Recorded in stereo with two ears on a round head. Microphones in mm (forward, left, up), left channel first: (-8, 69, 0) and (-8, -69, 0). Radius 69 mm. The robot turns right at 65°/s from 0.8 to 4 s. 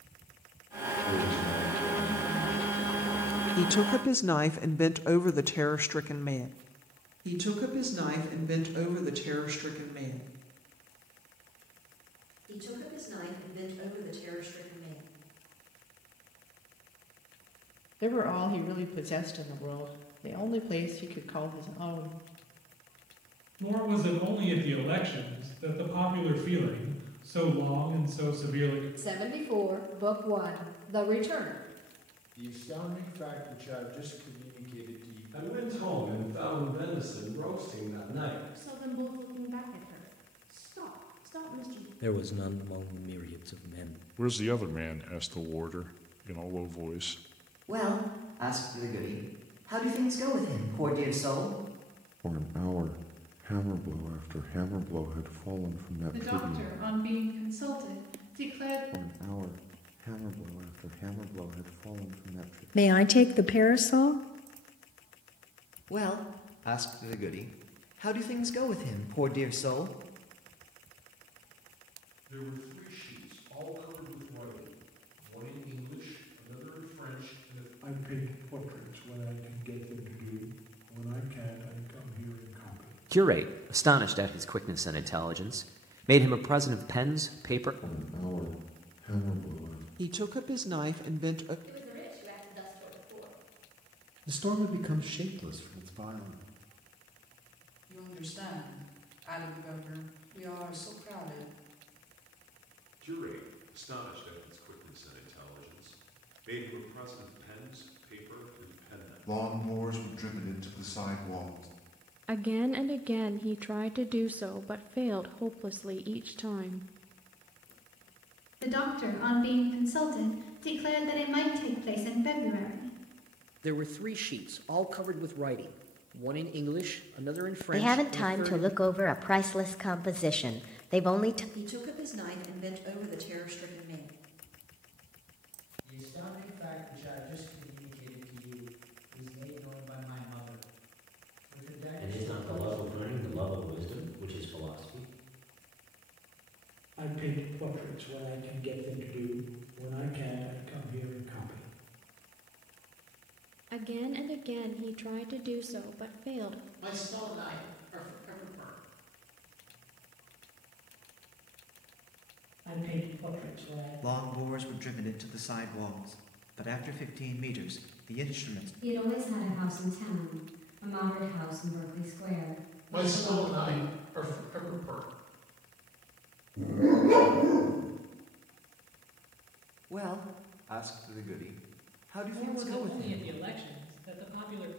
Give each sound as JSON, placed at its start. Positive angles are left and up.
{"t": 1.0, "sound": "a man speaking", "azimuth_deg": 120, "distance_m": 9.5}
{"t": 3.6, "sound": "a woman speaking", "side_deg": 45, "distance_m": 0.5}
{"t": 7.2, "sound": "a woman speaking", "side_deg": -70, "distance_m": 2.0}
{"t": 12.5, "sound": "a woman speaking", "side_deg": -90, "distance_m": 6.5}
{"t": 18.0, "sound": "a woman speaking", "side_deg": 40, "distance_m": 1.5}
{"t": 23.6, "sound": "a man speaking", "side_deg": -70, "distance_m": 3.5}
{"t": 29.0, "sound": "a woman speaking", "side_deg": -30, "distance_m": 2.5}
{"t": 32.4, "sound": "a man speaking", "side_deg": 0, "distance_m": 3.5}
{"t": 35.3, "sound": "a man speaking", "side_deg": -75, "distance_m": 7.5}
{"t": 38.5, "sound": "a woman speaking", "side_deg": -60, "distance_m": 1.6}
{"t": 42.0, "sound": "a man speaking", "side_deg": 75, "distance_m": 0.9}
{"t": 44.2, "sound": "a man speaking", "side_deg": 0, "distance_m": 0.6}
{"t": 47.7, "sound": "a man speaking", "side_deg": -20, "distance_m": 3.5}
{"t": 52.2, "sound": "a man speaking", "side_deg": -15, "distance_m": 1.1}
{"t": 56.1, "sound": "a woman speaking", "side_deg": -70, "distance_m": 4.0}
{"t": 58.9, "sound": "a man speaking", "side_deg": -15, "distance_m": 1.2}
{"t": 62.8, "sound": "a woman speaking", "side_deg": 55, "distance_m": 0.6}
{"t": 65.9, "sound": "a man speaking", "side_deg": 50, "distance_m": 1.1}
{"t": 72.3, "sound": "a man speaking", "side_deg": -55, "distance_m": 10.0}
{"t": 77.8, "sound": "a man speaking", "side_deg": -10, "distance_m": 4.5}
{"t": 83.1, "sound": "a man speaking", "side_deg": -20, "distance_m": 0.6}
{"t": 87.8, "sound": "a man speaking", "side_deg": 30, "distance_m": 2.5}
{"t": 90.0, "sound": "a woman speaking", "side_deg": -30, "distance_m": 0.7}
{"t": 91.7, "sound": "a woman speaking", "side_deg": -70, "distance_m": 5.0}
{"t": 94.3, "sound": "a man speaking", "side_deg": -30, "distance_m": 1.7}
{"t": 97.9, "sound": "a woman speaking", "side_deg": 0, "distance_m": 5.0}
{"t": 103.0, "sound": "a man speaking", "side_deg": -85, "distance_m": 4.0}
{"t": 109.3, "sound": "a man speaking", "side_deg": 25, "distance_m": 2.5}
{"t": 112.3, "sound": "a woman speaking", "side_deg": -10, "distance_m": 0.6}
{"t": 118.6, "sound": "a woman speaking", "side_deg": 80, "distance_m": 2.5}
{"t": 123.6, "sound": "a man speaking", "side_deg": -60, "distance_m": 0.7}
{"t": 127.7, "sound": "a woman speaking", "side_deg": 5, "distance_m": 0.6}
{"t": 131.6, "sound": "a woman speaking", "side_deg": -60, "distance_m": 2.5}
{"t": 135.8, "sound": "a man speaking", "side_deg": -85, "distance_m": 8.0}
{"t": 142.0, "sound": "a man speaking", "side_deg": -40, "distance_m": 5.0}
{"t": 147.0, "sound": "a man speaking", "side_deg": -40, "distance_m": 5.0}
{"t": 153.7, "sound": "a woman speaking", "side_deg": -45, "distance_m": 1.1}
{"t": 156.8, "sound": "a man speaking", "side_deg": -60, "distance_m": 4.5}
{"t": 162.7, "sound": "a man speaking", "side_deg": -50, "distance_m": 10.0}
{"t": 164.0, "sound": "a man speaking", "side_deg": 65, "distance_m": 1.6}
{"t": 168.8, "sound": "a woman speaking", "side_deg": -55, "distance_m": 8.0}
{"t": 172.9, "sound": "a man speaking", "side_deg": -20, "distance_m": 5.5}
{"t": 176.6, "sound": "a dog barking", "side_deg": -55, "distance_m": 7.0}
{"t": 179.9, "sound": "a man speaking", "side_deg": -15, "distance_m": 2.0}
{"t": 182.3, "sound": "a man speaking", "side_deg": -60, "distance_m": 3.0}